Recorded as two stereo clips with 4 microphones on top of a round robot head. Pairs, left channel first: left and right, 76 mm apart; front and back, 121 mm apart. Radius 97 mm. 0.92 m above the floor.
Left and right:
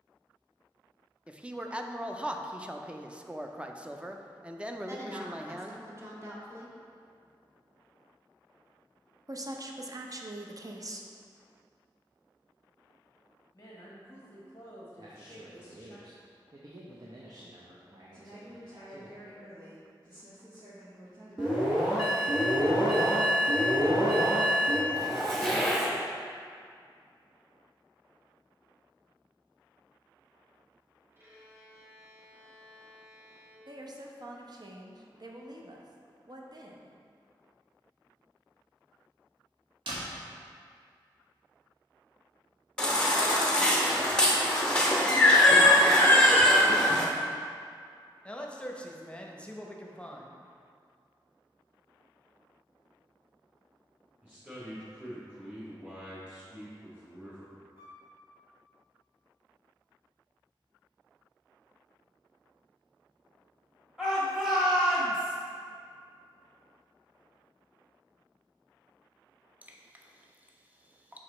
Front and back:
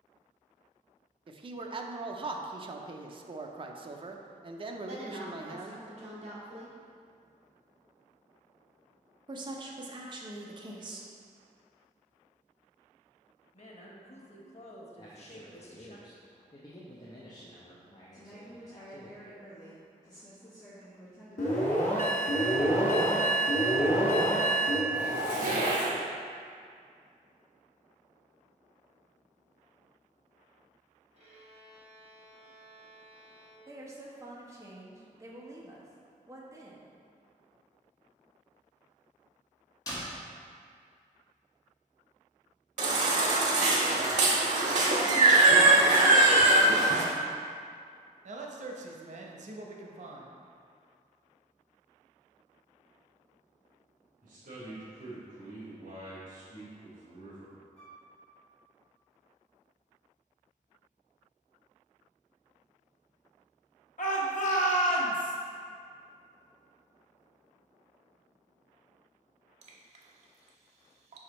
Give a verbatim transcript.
If he were Admiral Hawke, he shall pay his score, cried Silver, and then relinquishing my hand... John doubtfully. For such was actually the case. Men uncouthly clothed and shaped as shadows. They begin with an innocent number. Tonight we retired very early. Dismiss the servant who attended. They are so fond of change, they will leave us. What then? Now let's search these men and see what we can find. He studied critically the wide sweep of the river.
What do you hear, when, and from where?
1.3 s a man speaking: 160° right, 0.6 m
4.9 s a woman speaking: 145° right, 1.6 m
9.3 s a woman speaking: 130° right, 0.8 m
13.5 s a woman speaking: 30° left, 1.2 m
15.0 s a man speaking: 55° right, 0.6 m
18.1 s a woman speaking: 55° right, 1.8 m
21.4 s an alarm: 10° right, 1.7 m
24.9 s a zipper: straight behind, 1.9 m
31.1 s a violin: 150° right, 2 m
33.7 s a woman speaking: 115° right, 0.9 m
39.9 s a door slam: 65° right, 0.9 m
42.8 s a baby crying: 165° left, 0.8 m
48.2 s a man speaking: 165° left, 0.9 m
54.2 s a man speaking: 160° right, 2.0 m
57.8 s a flute: 35° right, 1.3 m
64.0 s a shout: 5° right, 1.1 m
69.6 s dripping: 160° right, 0.7 m